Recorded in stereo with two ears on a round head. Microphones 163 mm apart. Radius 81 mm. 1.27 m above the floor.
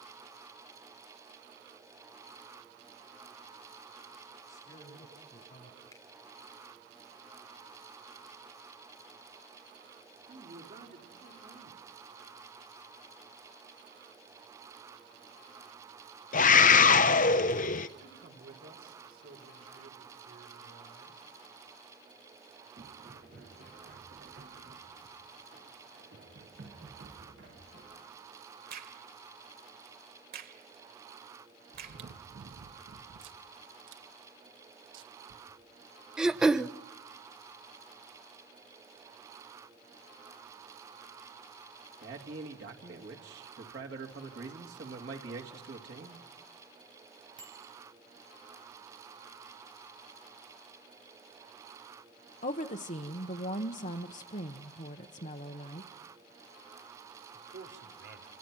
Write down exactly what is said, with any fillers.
Add D N E document which, for private or public reasons, someone might be anxious to obtain. Over the scene, the warm sun of spring poured its mellow light.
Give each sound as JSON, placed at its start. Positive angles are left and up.
{"t": 4.5, "sound": "a man speaking", "side_deg": 20, "distance_m": 10.0}
{"t": 5.9, "sound": "a finger snap", "side_deg": 20, "distance_m": 3.0}
{"t": 10.3, "sound": "a man speaking", "side_deg": -45, "distance_m": 3.5}
{"t": 16.3, "sound": "a scream", "side_deg": 45, "distance_m": 0.7}
{"t": 18.0, "sound": "a man speaking", "side_deg": -85, "distance_m": 5.0}
{"t": 22.8, "sound": "footsteps", "side_deg": -55, "distance_m": 7.0}
{"t": 28.7, "sound": "a crack", "side_deg": -55, "distance_m": 1.4}
{"t": 31.7, "sound": "chewing", "side_deg": -75, "distance_m": 1.6}
{"t": 36.2, "sound": "throat clearing", "side_deg": -5, "distance_m": 0.6}
{"t": 42.0, "sound": "a man speaking", "side_deg": -65, "distance_m": 2.5}
{"t": 47.4, "sound": "a bicycle bell", "side_deg": -25, "distance_m": 5.0}
{"t": 52.4, "sound": "a woman speaking", "side_deg": 40, "distance_m": 0.9}
{"t": 57.3, "sound": "a man speaking", "side_deg": -70, "distance_m": 3.5}